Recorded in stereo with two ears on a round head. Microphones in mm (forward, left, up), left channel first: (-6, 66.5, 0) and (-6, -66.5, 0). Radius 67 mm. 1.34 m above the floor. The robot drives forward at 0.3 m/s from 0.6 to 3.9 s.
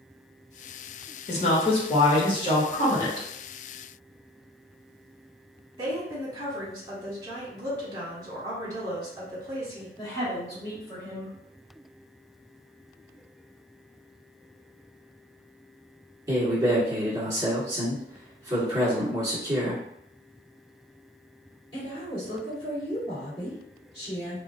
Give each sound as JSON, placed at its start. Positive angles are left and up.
{"t": 1.3, "sound": "a woman speaking", "side_deg": 50, "distance_m": 0.9}
{"t": 5.8, "sound": "a woman speaking", "side_deg": -25, "distance_m": 1.2}
{"t": 10.0, "sound": "a woman speaking", "side_deg": 25, "distance_m": 1.6}
{"t": 16.3, "sound": "a man speaking", "side_deg": -20, "distance_m": 1.5}
{"t": 21.7, "sound": "a woman speaking", "side_deg": 40, "distance_m": 1.7}